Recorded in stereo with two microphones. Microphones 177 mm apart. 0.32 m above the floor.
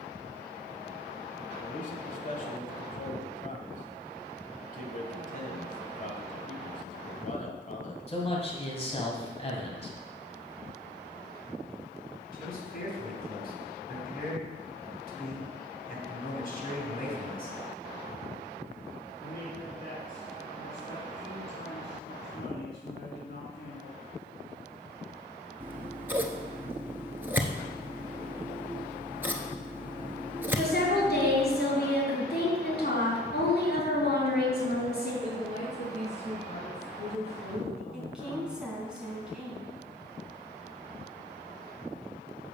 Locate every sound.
1.6 s a man speaking: 45° left (ahead or behind), 1.8 m
8.1 s a man speaking: 35° left (ahead or behind), 1.8 m
12.3 s a man speaking: 55° left (ahead or behind), 2.5 m
19.2 s a man speaking: 70° left (ahead or behind), 2.5 m
25.6 s scissors: 10° right (ahead or behind), 0.9 m
30.6 s a woman speaking: 65° left (ahead or behind), 3.5 m
35.2 s a woman speaking: 40° left (ahead or behind), 3.5 m
37.9 s a woman speaking: 5° right (ahead or behind), 3 m